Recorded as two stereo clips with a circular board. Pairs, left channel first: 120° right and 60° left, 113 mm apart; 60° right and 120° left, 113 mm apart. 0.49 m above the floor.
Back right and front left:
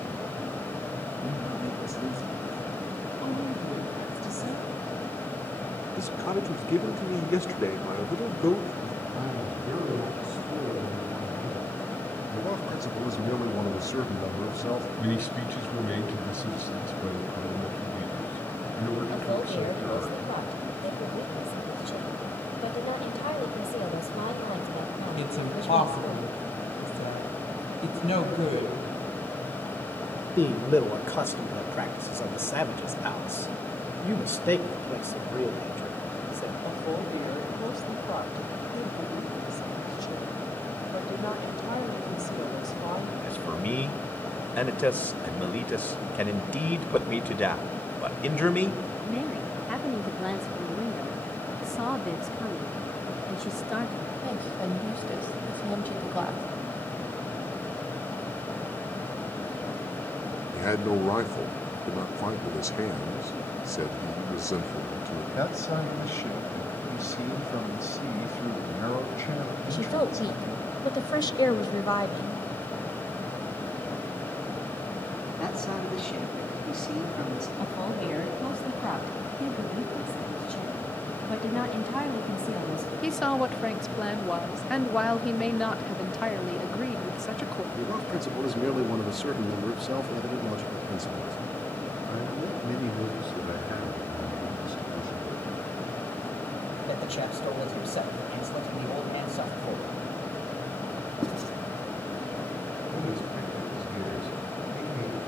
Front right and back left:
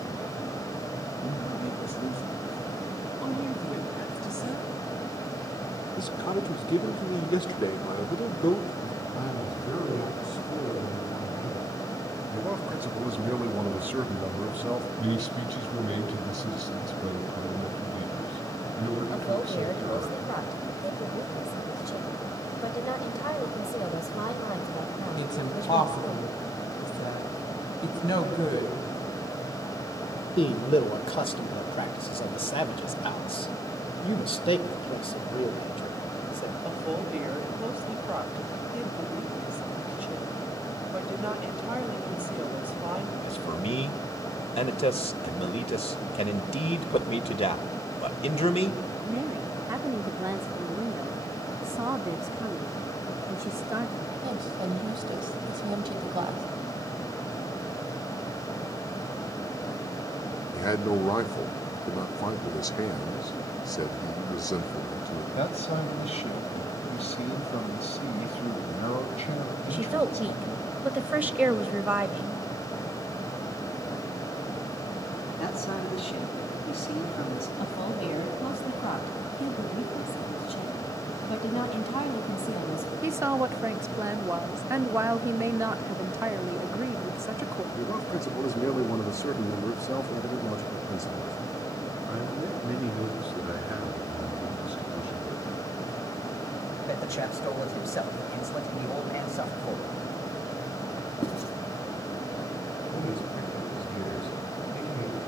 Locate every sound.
1.2 s a man speaking: 55° right, 6.5 m
3.2 s a woman speaking: 145° right, 8 m
6.0 s a man speaking: 70° right, 1.6 m
9.1 s a man speaking: 20° right, 4 m
12.3 s a man speaking: 170° right, 2.5 m
15.0 s a man speaking: 170° left, 4 m
19.1 s a woman speaking: 115° right, 2.5 m
25.2 s a woman speaking: 110° right, 3 m
30.4 s a man speaking: 55° right, 1.7 m
36.6 s a woman speaking: 165° right, 3 m
43.2 s a man speaking: 45° right, 1.5 m
49.0 s a woman speaking: 155° left, 0.7 m
54.2 s a woman speaking: 165° left, 3 m
60.5 s a man speaking: 80° right, 1.1 m
65.3 s a man speaking: 60° right, 2.5 m
69.7 s a woman speaking: 165° right, 2 m
75.4 s a man speaking: 35° right, 5 m
77.6 s a woman speaking: 40° right, 3.5 m
83.0 s a woman speaking: 160° left, 0.7 m
87.7 s a man speaking: 30° right, 1.6 m
92.1 s a man speaking: 165° right, 6.5 m
96.9 s a man speaking: 120° right, 3.5 m
101.2 s writing: 35° right, 3.5 m
102.9 s a man speaking: 20° right, 8.5 m